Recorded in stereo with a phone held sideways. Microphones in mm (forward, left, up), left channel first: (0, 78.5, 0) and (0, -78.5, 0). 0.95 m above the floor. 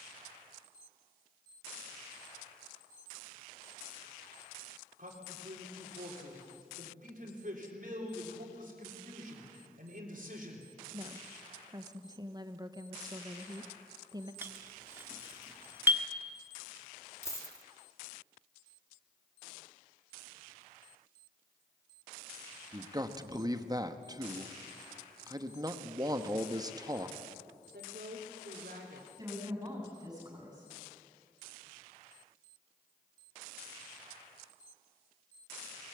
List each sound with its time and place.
5.0 s a man speaking: 60° right (ahead or behind), 3 m
10.9 s a woman speaking: 25° right (ahead or behind), 0.8 m
14.4 s a clink: 15° right (ahead or behind), 1.3 m
17.2 s a dropped coin: 20° left (ahead or behind), 0.7 m
22.7 s a man speaking: 25° right (ahead or behind), 0.9 m
27.7 s a woman speaking: 80° right, 2.5 m
29.2 s a woman speaking: 20° right (ahead or behind), 7.5 m